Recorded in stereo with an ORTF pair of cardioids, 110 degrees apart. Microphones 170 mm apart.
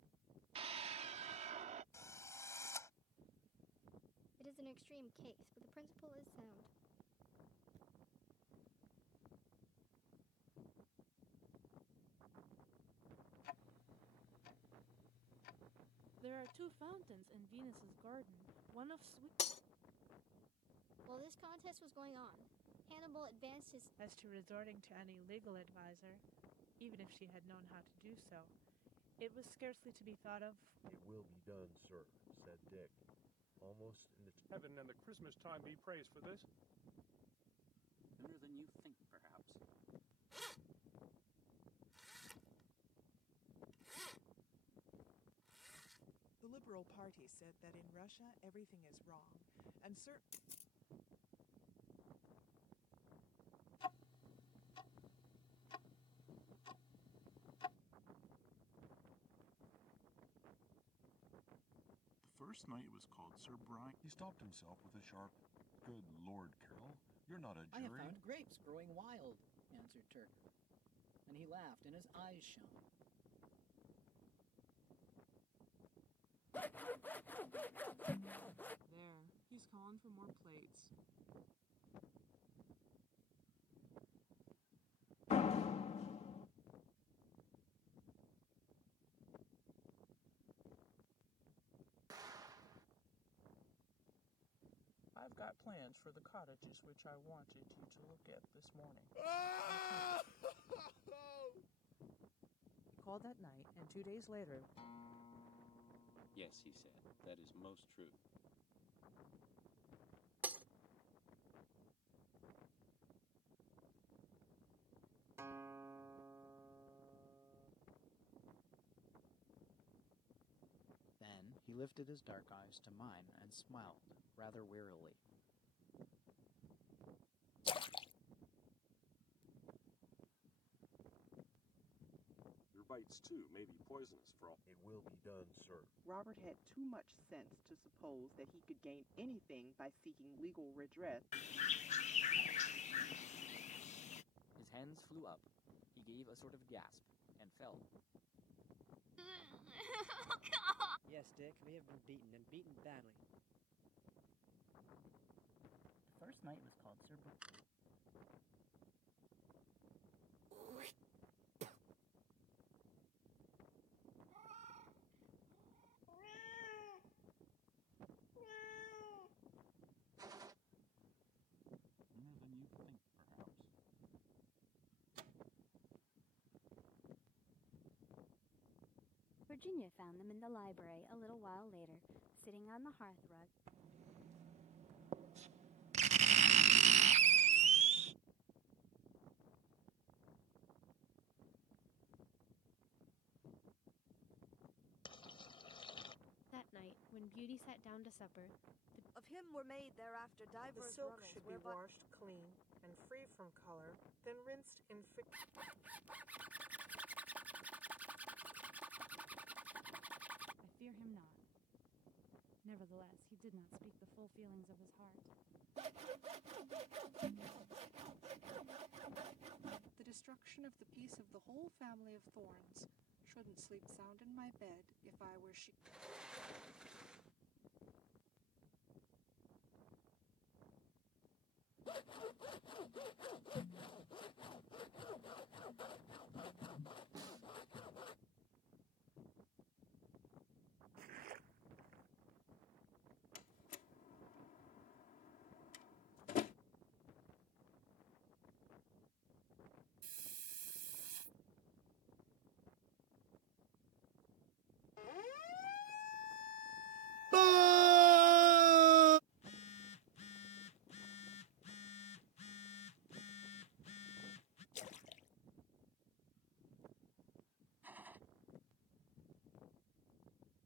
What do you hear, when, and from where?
0.6 s a scream: 35° right; by 1.8 s 45° right
1.9 s a drill: 15° left
4.4 s a woman speaking: straight ahead
7.7 s a thud: 40° right
13.4 s ticking: 65° left
16.2 s a woman speaking: 35° right
19.4 s breaking glass: 40° left
21.1 s a woman speaking: 30° right
24.0 s a woman speaking: 55° right
30.9 s a man speaking: 10° right
34.5 s a man speaking: 25° right
38.2 s a man speaking: 20° right
40.3 s keys jangling: straight ahead
46.4 s a woman speaking: 50° left
50.3 s a camera shutter: 40° left
53.8 s ticking: 30° left
62.2 s a man speaking: straight ahead
64.0 s a man speaking: 5° left
67.7 s a man speaking: 50° right
76.5 s scissors: 10° left
78.9 s a woman speaking: 30° right
85.3 s a door slam: 40° left
92.1 s an explosion: 20° right
95.2 s a woman speaking: 20° left
99.2 s crying: 60° left
102.9 s a woman speaking: 15° left
104.8 s a guitar: 35° left
106.4 s a man speaking: 35° left
110.4 s breaking glass: 10° right
115.4 s a guitar: 15° right
121.2 s a man speaking: 25° left
127.7 s a splash: 30° left
132.7 s a man speaking: 20° left
134.7 s a man speaking: 10° left
136.1 s a woman speaking: 5° right
141.3 s a bird: 45° left
144.6 s a man speaking: 20° left
149.2 s crying: 5° right
151.1 s a man speaking: 55° right
156.1 s a man speaking: 10° right
157.4 s a camera shutter: 5° right
160.5 s throat clearing: 45° right
164.3 s a cat meowing: 45° right
166.1 s a cat meowing: 55° left
170.2 s a gunshot: 20° right
172.2 s a man speaking: 35° right
175.2 s a microwave: 55° right
179.5 s a woman speaking: 10° left
183.7 s writing: 45° right
195.1 s frying: 30° left
196.5 s a woman speaking: 45° left
199.2 s a woman speaking: 5° left
200.8 s a woman speaking: 15° right
205.3 s a zipper: 10° right
210.6 s a woman speaking: 50° right
215.8 s scissors: 40° right
220.0 s a woman speaking: 70° right
225.8 s a sliding door: 5° right
231.9 s scissors: 30° left
237.2 s a snare drum: 20° right
241.0 s footsteps: 65° right
243.3 s a door slam: 55° left
250.0 s a hiss: 60° right
255.0 s a siren: 60° left
257.3 s a scream: 55° right
259.3 s a phone buzzing: 40° left
264.8 s a splash: 45° left
267.8 s a gunshot: 10° right